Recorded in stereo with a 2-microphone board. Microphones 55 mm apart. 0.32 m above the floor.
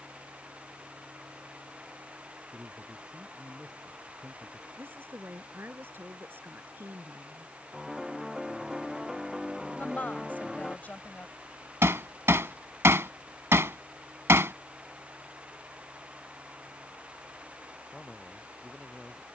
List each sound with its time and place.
2.5 s a man speaking: 10° right (ahead or behind); by 4.7 s 15° right (ahead or behind)
4.8 s a woman speaking: 40° right (ahead or behind)
7.7 s a piano: 5° right (ahead or behind)
9.8 s a woman speaking: 30° left (ahead or behind)
11.8 s hammering: 50° right (ahead or behind)
17.9 s a man speaking: 20° left (ahead or behind)